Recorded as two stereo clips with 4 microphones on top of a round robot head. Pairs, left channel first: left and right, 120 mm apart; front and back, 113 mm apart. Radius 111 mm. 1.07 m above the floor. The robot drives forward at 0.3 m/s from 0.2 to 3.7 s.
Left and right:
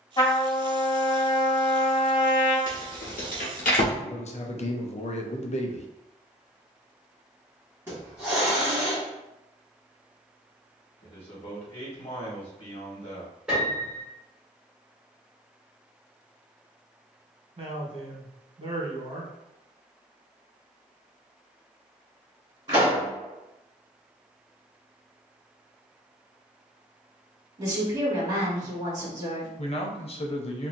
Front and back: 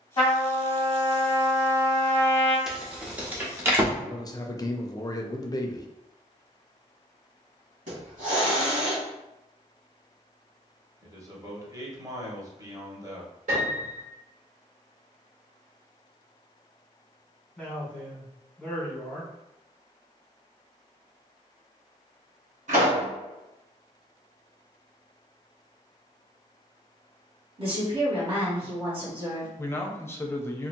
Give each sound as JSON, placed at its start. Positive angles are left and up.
{"t": 0.2, "sound": "a trumpet", "azimuth_deg": 40, "distance_m": 1.7}
{"t": 2.7, "sound": "a rattle", "azimuth_deg": 95, "distance_m": 0.9}
{"t": 4.0, "sound": "a man speaking", "azimuth_deg": 60, "distance_m": 0.6}
{"t": 7.9, "sound": "a hiss", "azimuth_deg": -165, "distance_m": 1.3}
{"t": 11.0, "sound": "a man speaking", "azimuth_deg": 125, "distance_m": 1.3}
{"t": 13.5, "sound": "a piano", "azimuth_deg": -175, "distance_m": 1.6}
{"t": 17.6, "sound": "a man speaking", "azimuth_deg": -75, "distance_m": 1.2}
{"t": 22.7, "sound": "a pop", "azimuth_deg": -145, "distance_m": 1.9}
{"t": 27.6, "sound": "a woman speaking", "azimuth_deg": -145, "distance_m": 1.6}
{"t": 29.6, "sound": "a man speaking", "azimuth_deg": 65, "distance_m": 0.8}